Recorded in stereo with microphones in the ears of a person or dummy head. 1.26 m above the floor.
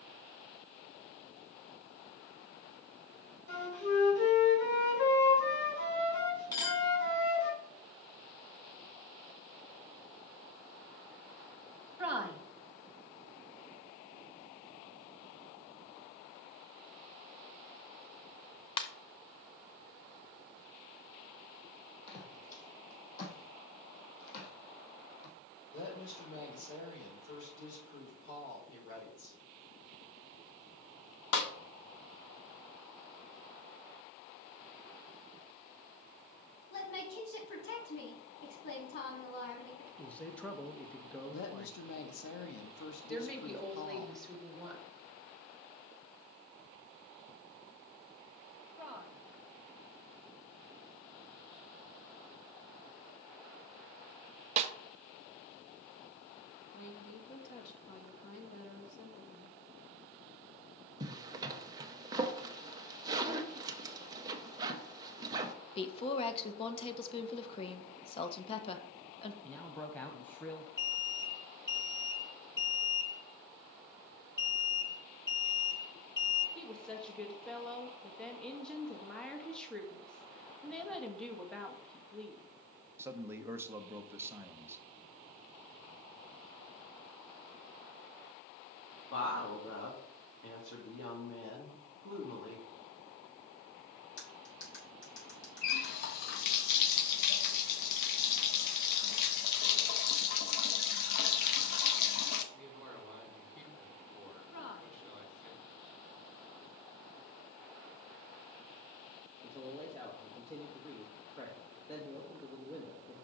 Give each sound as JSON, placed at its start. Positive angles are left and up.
{"t": 3.5, "sound": "a flute", "side_deg": 70, "distance_m": 3.5}
{"t": 6.5, "sound": "a clink", "side_deg": 20, "distance_m": 3.5}
{"t": 12.0, "sound": "a woman speaking", "side_deg": -10, "distance_m": 1.9}
{"t": 18.8, "sound": "a ringtone", "side_deg": 30, "distance_m": 0.7}
{"t": 22.1, "sound": "footsteps", "side_deg": 35, "distance_m": 3.0}
{"t": 25.7, "sound": "a woman speaking", "side_deg": 85, "distance_m": 4.5}
{"t": 31.3, "sound": "a snare drum", "side_deg": 75, "distance_m": 1.1}
{"t": 36.7, "sound": "a woman speaking", "side_deg": 60, "distance_m": 2.0}
{"t": 40.0, "sound": "a man speaking", "side_deg": 5, "distance_m": 0.9}
{"t": 41.3, "sound": "a woman speaking", "side_deg": 80, "distance_m": 0.8}
{"t": 43.1, "sound": "a woman speaking", "side_deg": 0, "distance_m": 1.9}
{"t": 48.8, "sound": "a woman speaking", "side_deg": 5, "distance_m": 2.5}
{"t": 54.6, "sound": "a snare drum", "side_deg": -40, "distance_m": 0.6}
{"t": 56.7, "sound": "a woman speaking", "side_deg": 45, "distance_m": 1.5}
{"t": 61.0, "sound": "a zipper", "side_deg": -25, "distance_m": 0.6}
{"t": 65.8, "sound": "a woman speaking", "side_deg": 35, "distance_m": 1.0}
{"t": 69.4, "sound": "a man speaking", "side_deg": 10, "distance_m": 0.7}
{"t": 70.8, "sound": "an alarm", "side_deg": -25, "distance_m": 1.4}
{"t": 76.5, "sound": "a woman speaking", "side_deg": 5, "distance_m": 1.2}
{"t": 83.0, "sound": "a man speaking", "side_deg": -15, "distance_m": 0.8}
{"t": 89.1, "sound": "a woman speaking", "side_deg": 75, "distance_m": 2.0}
{"t": 94.2, "sound": "cutlery clinking", "side_deg": 45, "distance_m": 4.5}
{"t": 95.6, "sound": "a running tap", "side_deg": 60, "distance_m": 0.8}
{"t": 102.5, "sound": "a man speaking", "side_deg": 10, "distance_m": 4.0}
{"t": 104.5, "sound": "a woman speaking", "side_deg": 65, "distance_m": 1.6}
{"t": 109.4, "sound": "a man speaking", "side_deg": 15, "distance_m": 1.5}